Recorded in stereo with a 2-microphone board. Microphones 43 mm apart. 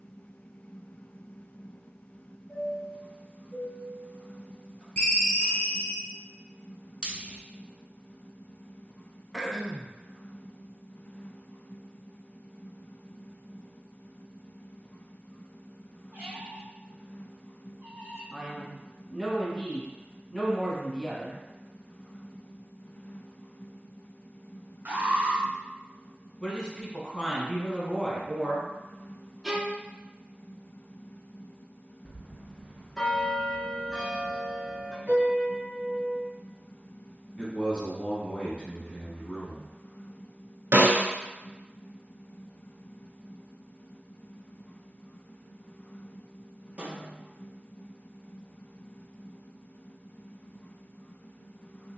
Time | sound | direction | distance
2.5 | a chime | 20° right (ahead or behind) | 1.4 m
5.0 | a ringtone | 25° left (ahead or behind) | 1.0 m
7.0 | frying | 20° right (ahead or behind) | 0.6 m
9.3 | throat clearing | centre (ahead or behind) | 0.5 m
16.1 | a squeak | 55° right (ahead or behind) | 2.0 m
18.3 | a man speaking | centre (ahead or behind) | 1.4 m
24.9 | an alarm | 45° right (ahead or behind) | 1.8 m
26.4 | a woman speaking | 20° left (ahead or behind) | 1.2 m
29.4 | a violin | 10° right (ahead or behind) | 0.6 m
32.0 | a bell | 10° left (ahead or behind) | 0.7 m
35.1 | a piano | 25° right (ahead or behind) | 1.5 m
37.4 | a man speaking | 25° left (ahead or behind) | 1.1 m
40.7 | a snare drum | 60° right (ahead or behind) | 0.6 m
46.8 | a snare drum | 35° right (ahead or behind) | 1.7 m